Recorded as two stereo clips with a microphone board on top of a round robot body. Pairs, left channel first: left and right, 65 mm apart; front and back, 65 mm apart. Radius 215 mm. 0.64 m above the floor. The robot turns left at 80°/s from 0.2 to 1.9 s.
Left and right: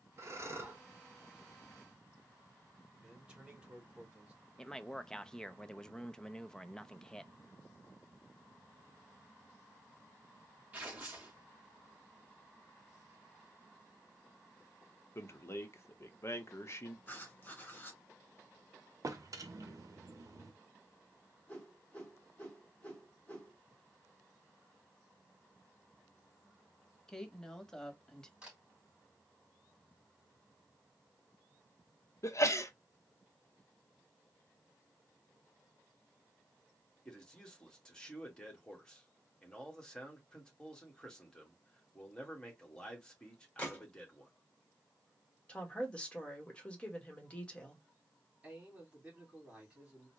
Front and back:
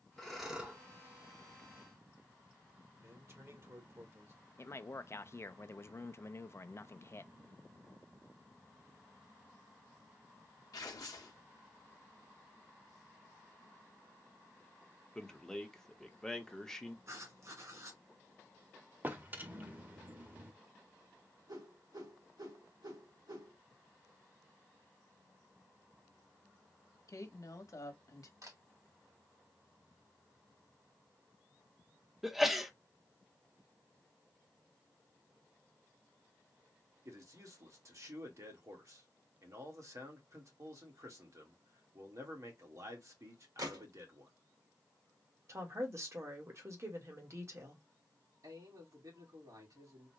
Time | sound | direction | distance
0.2 | breathing | 80° right | 1.3 m
3.0 | a man speaking | 160° right | 1.5 m
4.6 | a man speaking | 15° left | 0.6 m
10.7 | tearing paper | 25° right | 0.7 m
15.2 | a man speaking | 75° left | 1.1 m
17.1 | writing | 150° left | 1.9 m
19.0 | a drawer | 120° right | 0.8 m
21.5 | a whoosh | 165° left | 2.5 m
27.1 | a woman speaking | 10° left | 1.2 m
28.4 | a camera shutter | 160° right | 2.5 m
32.2 | a sneeze | 95° left | 0.9 m
37.0 | a man speaking | 165° left | 1.6 m
43.6 | a gunshot | 160° left | 1.5 m
45.5 | a woman speaking | 160° left | 1.6 m
48.4 | a man speaking | 160° right | 2.5 m